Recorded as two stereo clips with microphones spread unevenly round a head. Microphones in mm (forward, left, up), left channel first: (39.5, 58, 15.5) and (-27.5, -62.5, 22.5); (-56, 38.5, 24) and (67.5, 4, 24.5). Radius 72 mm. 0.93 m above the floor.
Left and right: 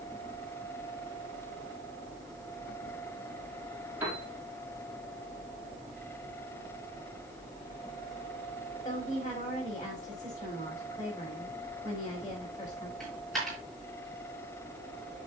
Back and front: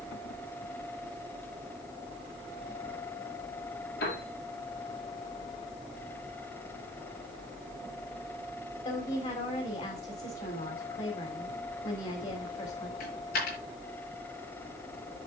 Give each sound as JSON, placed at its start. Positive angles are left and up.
{"t": 4.0, "sound": "a piano", "azimuth_deg": 165, "distance_m": 6.0}
{"t": 8.8, "sound": "a woman speaking", "azimuth_deg": 125, "distance_m": 4.5}
{"t": 13.0, "sound": "a dropped coin", "azimuth_deg": 150, "distance_m": 8.0}